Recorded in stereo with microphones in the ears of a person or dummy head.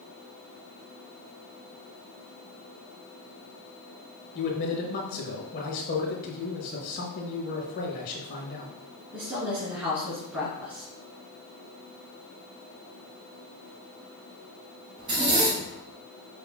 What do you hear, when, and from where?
4.3 s a man speaking: 50° left (ahead or behind), 1.1 m
9.1 s a woman speaking: 15° right (ahead or behind), 2.5 m
15.0 s a zipper: 30° right (ahead or behind), 1.6 m